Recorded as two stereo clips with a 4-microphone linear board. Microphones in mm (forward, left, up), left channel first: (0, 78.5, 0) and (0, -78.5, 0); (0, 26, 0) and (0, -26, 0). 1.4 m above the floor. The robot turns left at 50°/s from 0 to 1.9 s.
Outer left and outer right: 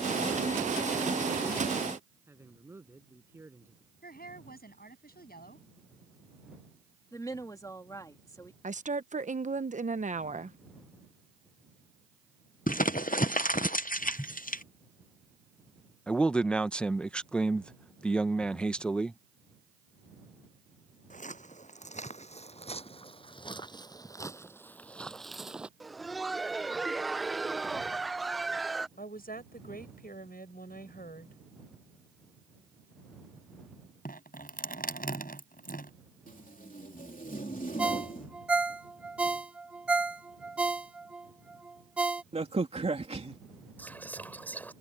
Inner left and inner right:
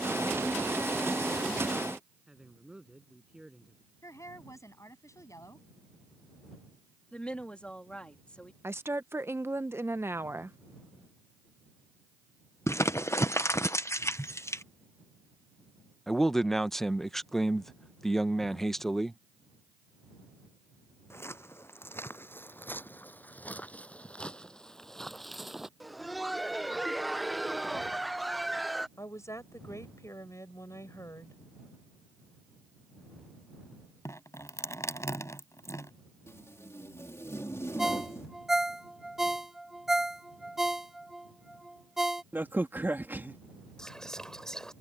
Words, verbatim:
Having removed it, we peered into the... Her hair was an artificial yellow. The minnow was all right, so we... I start for England in an hour. I will denounce him, exclaimed the young man hastily. I was at the Great Pyramid when I heard. Knuckle crack.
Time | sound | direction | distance
2.3 | a man speaking | 15° right (ahead or behind) | ?
4.0 | a woman speaking | 75° left (ahead or behind) | ?
7.1 | a woman speaking | 20° left (ahead or behind) | ?
8.6 | a woman speaking | 50° right (ahead or behind) | ?
12.7 | crumpling | 60° left (ahead or behind) | ?
16.1 | a man speaking | 5° left (ahead or behind) | ?
21.1 | footsteps | 55° left (ahead or behind) | ?
25.8 | laughter | centre (ahead or behind) | ?
29.0 | a woman speaking | 70° left (ahead or behind) | ?
34.0 | dripping | 65° left (ahead or behind) | ?
36.3 | tape being pulled | 60° left (ahead or behind) | ?
37.8 | a ringtone | 5° right (ahead or behind) | ?
42.3 | a crack | 40° right (ahead or behind) | ?
43.8 | whispering | 10° left (ahead or behind) | ?